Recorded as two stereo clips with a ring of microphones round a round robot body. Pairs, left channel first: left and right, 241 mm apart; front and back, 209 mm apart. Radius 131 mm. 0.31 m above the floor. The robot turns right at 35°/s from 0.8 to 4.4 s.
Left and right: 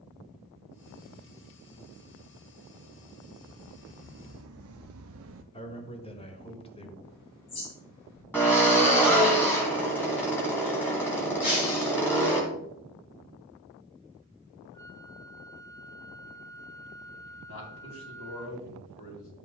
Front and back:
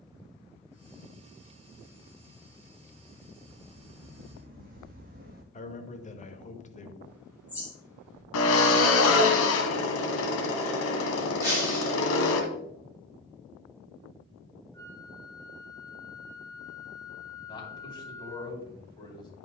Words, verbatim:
I remember that I hoped they would. Not push the door open for his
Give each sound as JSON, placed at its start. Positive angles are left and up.
{"t": 3.4, "sound": "footsteps", "azimuth_deg": -155, "distance_m": 1.6}
{"t": 5.5, "sound": "a man speaking", "azimuth_deg": 35, "distance_m": 1.2}
{"t": 7.0, "sound": "a bird", "azimuth_deg": 100, "distance_m": 3.5}
{"t": 8.3, "sound": "a drill", "azimuth_deg": 10, "distance_m": 1.8}
{"t": 11.4, "sound": "breaking glass", "azimuth_deg": 110, "distance_m": 4.0}
{"t": 14.7, "sound": "a flute", "azimuth_deg": 40, "distance_m": 1.0}
{"t": 17.5, "sound": "a man speaking", "azimuth_deg": 65, "distance_m": 3.0}